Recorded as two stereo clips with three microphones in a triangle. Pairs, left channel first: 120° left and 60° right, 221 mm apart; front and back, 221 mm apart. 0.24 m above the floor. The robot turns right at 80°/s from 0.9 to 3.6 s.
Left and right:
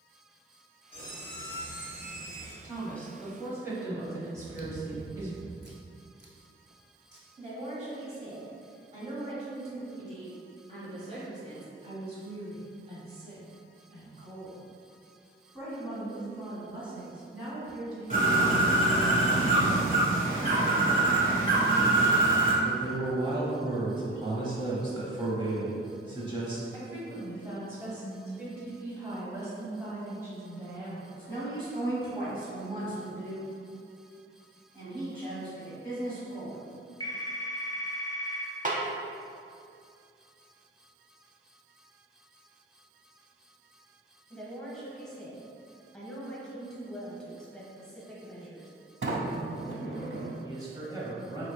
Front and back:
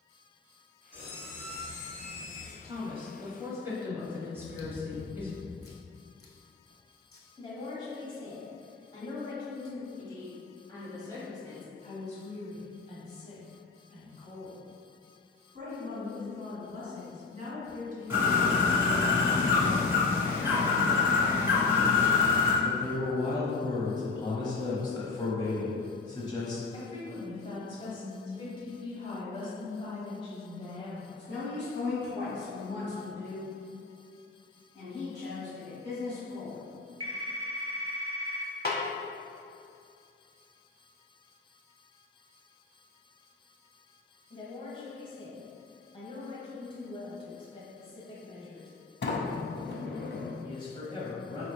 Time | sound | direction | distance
0.9 | a squeak | 60° left | 1.9 m
2.6 | a woman speaking | 165° left | 1.0 m
4.4 | chewing | 15° right | 0.8 m
7.4 | a woman speaking | 45° right | 1.4 m
9.9 | a woman speaking | 60° right | 1.1 m
11.8 | a woman speaking | 25° right | 1.0 m
15.5 | a woman speaking | 145° right | 1.9 m
18.1 | a bird | 100° right | 1.2 m
22.6 | a man speaking | 35° right | 1.0 m
26.7 | a woman speaking | 5° left | 1.2 m
31.1 | a woman speaking | 10° right | 1.7 m
37.0 | a phone ringing | 160° left | 0.6 m
38.6 | a snare drum | 20° right | 0.6 m
44.3 | a woman speaking | 35° left | 1.0 m
49.0 | a sliding door | 35° right | 0.5 m
50.4 | a man speaking | 20° right | 1.0 m